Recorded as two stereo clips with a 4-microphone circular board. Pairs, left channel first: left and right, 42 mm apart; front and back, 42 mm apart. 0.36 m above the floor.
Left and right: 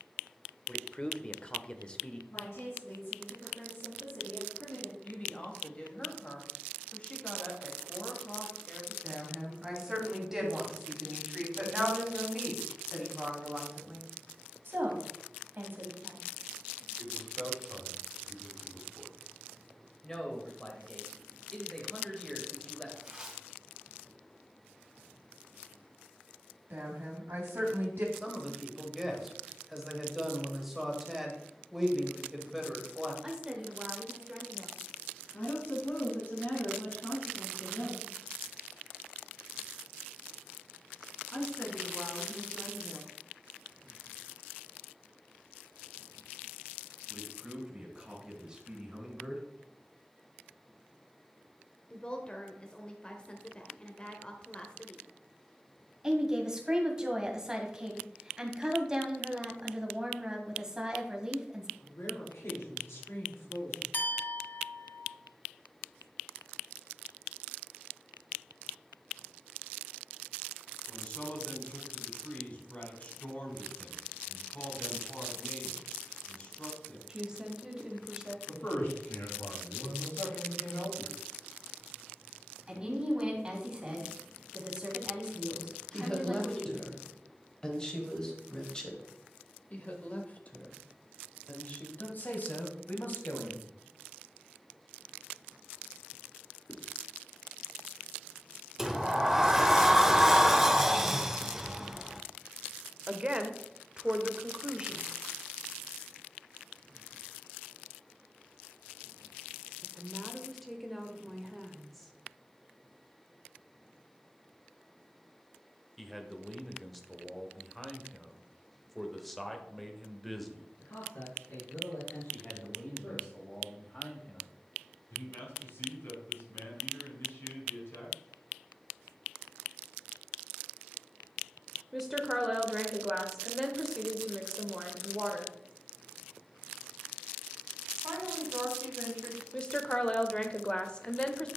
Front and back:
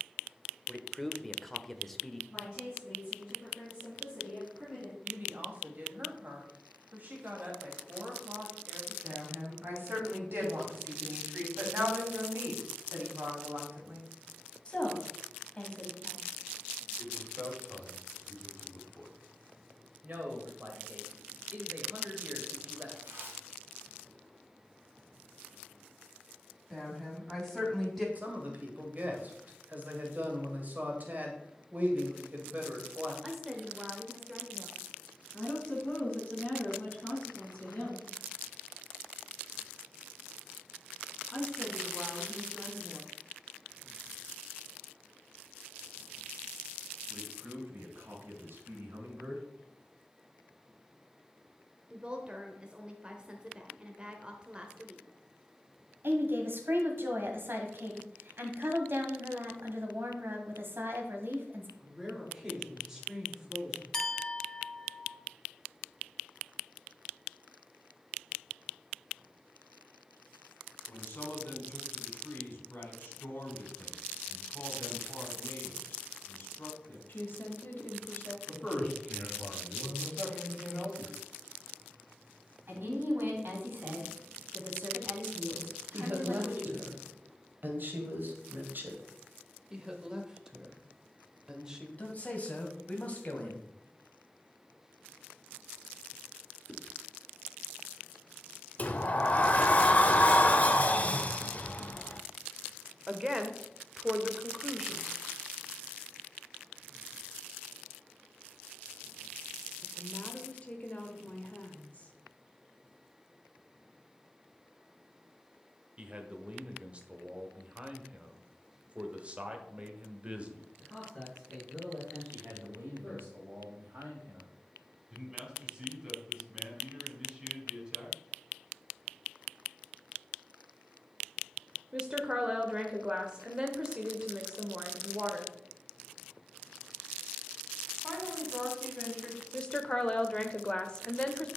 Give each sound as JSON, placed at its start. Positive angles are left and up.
{"t": 0.7, "sound": "a man speaking", "azimuth_deg": 80, "distance_m": 0.8}
{"t": 2.3, "sound": "a woman speaking", "azimuth_deg": 75, "distance_m": 3.5}
{"t": 5.0, "sound": "a woman speaking", "azimuth_deg": 145, "distance_m": 2.5}
{"t": 9.0, "sound": "a woman speaking", "azimuth_deg": -165, "distance_m": 3.0}
{"t": 14.7, "sound": "a woman speaking", "azimuth_deg": -65, "distance_m": 1.9}
{"t": 17.0, "sound": "a man speaking", "azimuth_deg": -15, "distance_m": 1.9}
{"t": 20.0, "sound": "a man speaking", "azimuth_deg": 165, "distance_m": 1.2}
{"t": 23.0, "sound": "tearing paper", "azimuth_deg": -160, "distance_m": 2.5}
{"t": 26.7, "sound": "a woman speaking", "azimuth_deg": -95, "distance_m": 3.0}
{"t": 28.1, "sound": "a man speaking", "azimuth_deg": -170, "distance_m": 2.0}
{"t": 33.2, "sound": "a woman speaking", "azimuth_deg": -110, "distance_m": 1.5}
{"t": 35.3, "sound": "a woman speaking", "azimuth_deg": 60, "distance_m": 4.0}
{"t": 41.3, "sound": "a woman speaking", "azimuth_deg": 60, "distance_m": 4.0}
{"t": 47.1, "sound": "a man speaking", "azimuth_deg": -165, "distance_m": 3.0}
{"t": 51.9, "sound": "a woman speaking", "azimuth_deg": 140, "distance_m": 0.9}
{"t": 56.0, "sound": "a woman speaking", "azimuth_deg": -160, "distance_m": 1.7}
{"t": 61.8, "sound": "a man speaking", "azimuth_deg": 95, "distance_m": 4.0}
{"t": 63.9, "sound": "a clink", "azimuth_deg": 75, "distance_m": 1.0}
{"t": 70.9, "sound": "a man speaking", "azimuth_deg": 35, "distance_m": 2.5}
{"t": 77.1, "sound": "a woman speaking", "azimuth_deg": -20, "distance_m": 1.6}
{"t": 78.5, "sound": "a man speaking", "azimuth_deg": 65, "distance_m": 4.5}
{"t": 82.7, "sound": "a woman speaking", "azimuth_deg": -155, "distance_m": 3.5}
{"t": 85.9, "sound": "a woman speaking", "azimuth_deg": 160, "distance_m": 1.7}
{"t": 89.7, "sound": "a woman speaking", "azimuth_deg": 120, "distance_m": 1.3}
{"t": 92.0, "sound": "a man speaking", "azimuth_deg": 50, "distance_m": 2.0}
{"t": 96.7, "sound": "a zipper", "azimuth_deg": 55, "distance_m": 3.5}
{"t": 98.8, "sound": "a sliding door", "azimuth_deg": -20, "distance_m": 0.6}
{"t": 103.1, "sound": "a woman speaking", "azimuth_deg": -120, "distance_m": 0.9}
{"t": 109.8, "sound": "a woman speaking", "azimuth_deg": 0, "distance_m": 1.0}
{"t": 116.0, "sound": "a man speaking", "azimuth_deg": 180, "distance_m": 1.1}
{"t": 120.8, "sound": "a man speaking", "azimuth_deg": 80, "distance_m": 5.0}
{"t": 122.3, "sound": "a man speaking", "azimuth_deg": 145, "distance_m": 2.5}
{"t": 125.1, "sound": "a man speaking", "azimuth_deg": 110, "distance_m": 3.5}
{"t": 131.9, "sound": "a woman speaking", "azimuth_deg": -165, "distance_m": 1.0}
{"t": 138.0, "sound": "a woman speaking", "azimuth_deg": -80, "distance_m": 3.0}
{"t": 139.5, "sound": "a woman speaking", "azimuth_deg": 45, "distance_m": 0.8}